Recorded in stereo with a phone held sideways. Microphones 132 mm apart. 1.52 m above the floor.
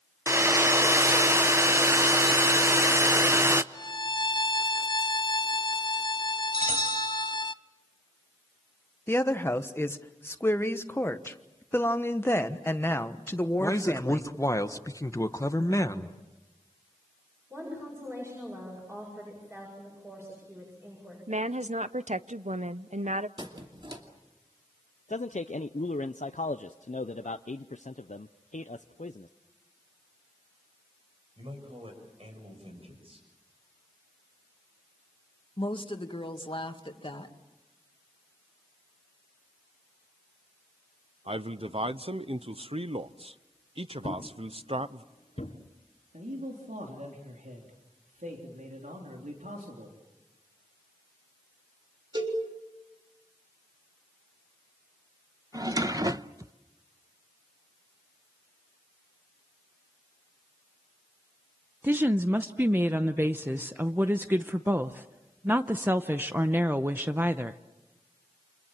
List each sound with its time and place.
0.3 s a hair dryer: 20° right (ahead or behind), 0.6 m
3.7 s a violin: 35° left (ahead or behind), 0.6 m
6.5 s a bell: 65° right (ahead or behind), 5 m
9.1 s a woman speaking: 20° left (ahead or behind), 1.1 m
13.6 s a man speaking: 25° left (ahead or behind), 1.1 m
17.5 s a woman speaking: 20° right (ahead or behind), 7.5 m
21.3 s a woman speaking: 60° right (ahead or behind), 0.7 m
23.4 s a squeak: 40° right (ahead or behind), 2.5 m
25.1 s a man speaking: 65° left (ahead or behind), 0.6 m
31.4 s a man speaking: 50° right (ahead or behind), 6.5 m
35.6 s a woman speaking: 40° left (ahead or behind), 1.9 m
41.3 s a man speaking: 45° right (ahead or behind), 0.7 m
44.0 s a thud: 50° left (ahead or behind), 2.5 m
46.1 s a man speaking: 90° right, 3.5 m
52.1 s a cowbell: 35° right (ahead or behind), 3.5 m
55.5 s a drawer: 30° right (ahead or behind), 0.6 m
61.8 s a woman speaking: 15° right (ahead or behind), 0.6 m